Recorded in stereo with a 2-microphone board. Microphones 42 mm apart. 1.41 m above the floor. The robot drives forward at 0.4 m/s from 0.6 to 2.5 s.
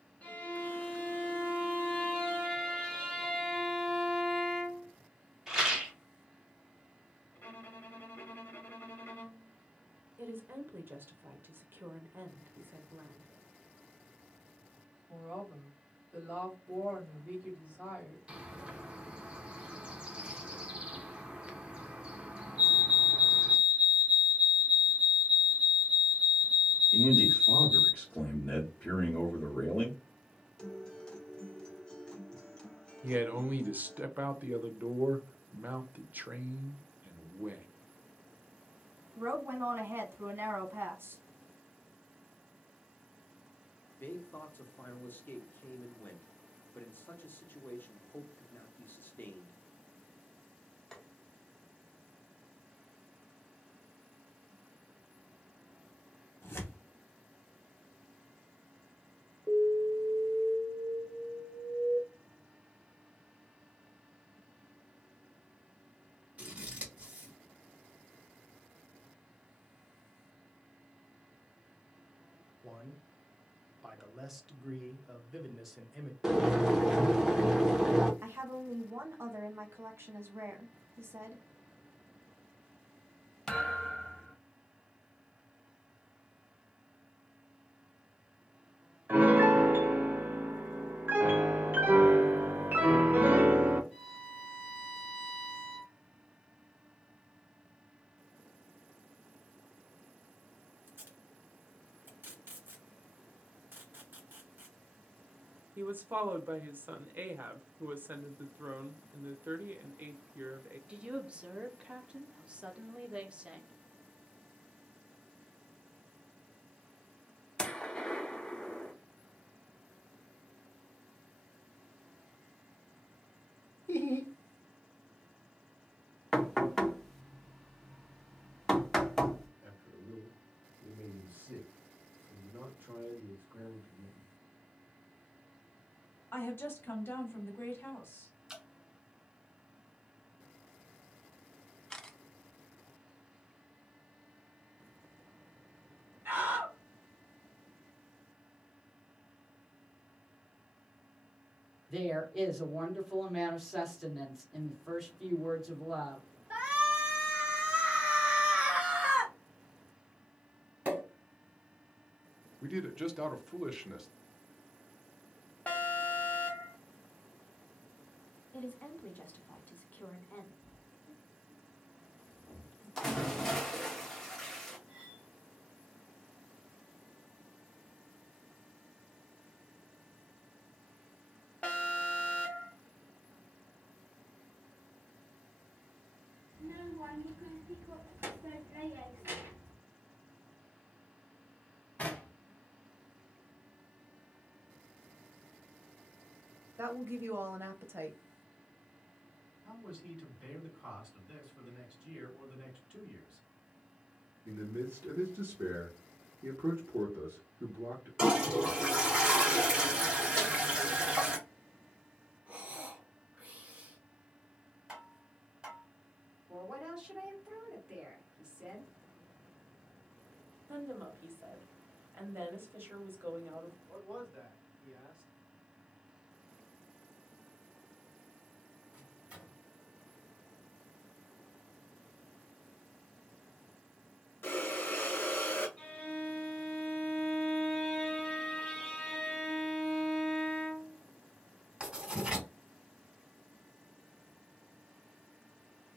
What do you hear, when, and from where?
0.2 s a violin: 35° left (ahead or behind), 0.7 m; by 4.9 s 20° left (ahead or behind), 1.2 m
5.5 s a rattle: 10° right (ahead or behind), 1.4 m
7.3 s a violin: 60° left (ahead or behind), 0.7 m
10.2 s a woman speaking: 60° right (ahead or behind), 0.7 m
15.1 s a woman speaking: 35° right (ahead or behind), 1.6 m
18.3 s a bird: 30° right (ahead or behind), 0.7 m
22.6 s a fire alarm: 30° right (ahead or behind), 1.7 m
26.9 s a man speaking: 40° left (ahead or behind), 1.0 m
30.6 s a guitar: 15° left (ahead or behind), 0.7 m
33.0 s a man speaking: 45° right (ahead or behind), 0.5 m
39.2 s a woman speaking: 65° right (ahead or behind), 0.6 m
44.0 s a man speaking: 50° left (ahead or behind), 0.6 m
50.9 s tapping: 10° left (ahead or behind), 0.6 m
56.4 s tearing paper: 85° left, 0.9 m
59.5 s an alarm: 35° right (ahead or behind), 0.6 m
66.4 s scissors: 40° right (ahead or behind), 1.5 m
72.6 s a man speaking: 5° right (ahead or behind), 0.7 m
76.2 s boiling: 10° right (ahead or behind), 0.7 m
78.2 s a woman speaking: 80° right, 0.6 m
83.5 s a thud: 15° left (ahead or behind), 0.7 m
89.1 s a piano: 55° right (ahead or behind), 0.7 m
93.9 s a violin: 10° right (ahead or behind), 1.7 m
100.9 s tape being pulled: 60° right (ahead or behind), 1.4 m
105.8 s a woman speaking: 55° right (ahead or behind), 0.6 m
110.9 s a woman speaking: 30° right (ahead or behind), 0.6 m
117.6 s a gunshot: 20° left (ahead or behind), 0.5 m
123.9 s laughter: 80° left, 0.6 m
126.3 s knocking: 5° left (ahead or behind), 0.6 m
129.6 s a man speaking: 45° right (ahead or behind), 1.0 m
136.3 s a woman speaking: 65° left (ahead or behind), 1.0 m
138.5 s dripping: 20° right (ahead or behind), 0.6 m
141.9 s a camera shutter: 15° left (ahead or behind), 0.5 m
146.2 s a scream: 60° right (ahead or behind), 1.2 m
151.9 s a woman speaking: 5° right (ahead or behind), 1.3 m
156.5 s a shout: 30° right (ahead or behind), 1.7 m
160.8 s a pop: 55° right (ahead or behind), 1.5 m
162.6 s a man speaking: 10° right (ahead or behind), 0.7 m
165.7 s an alarm: 45° left (ahead or behind), 0.6 m
168.5 s a woman speaking: 50° left (ahead or behind), 0.7 m
170.6 s writing: 40° left (ahead or behind), 1.3 m
173.0 s a splash: 5° left (ahead or behind), 1.0 m
174.9 s cutlery clinking: 35° right (ahead or behind), 1.8 m
181.6 s an alarm: 35° left (ahead or behind), 0.7 m
186.5 s a child speaking: 75° right (ahead or behind), 1.1 m
192.0 s knocking: 35° left (ahead or behind), 0.9 m
196.8 s a woman speaking: 70° right (ahead or behind), 0.6 m
199.7 s a man speaking: 30° right (ahead or behind), 1.3 m
204.4 s a man speaking: 80° right, 1.2 m
208.2 s a toilet flushing: 20° right (ahead or behind), 1.9 m
210.4 s a snare drum: 20° left (ahead or behind), 1.3 m
212.5 s breathing: 40° right (ahead or behind), 1.0 m
214.9 s tapping: 20° right (ahead or behind), 1.8 m
216.5 s a woman speaking: 20° right (ahead or behind), 1.3 m
220.7 s a woman speaking: 65° right (ahead or behind), 1.1 m
223.9 s a man speaking: 25° right (ahead or behind), 1.7 m
228.9 s a microwave: 35° right (ahead or behind), 1.6 m
234.4 s breathing: 55° left (ahead or behind), 0.9 m
235.8 s a violin: 15° left (ahead or behind), 1.0 m
241.8 s writing: 25° right (ahead or behind), 1.9 m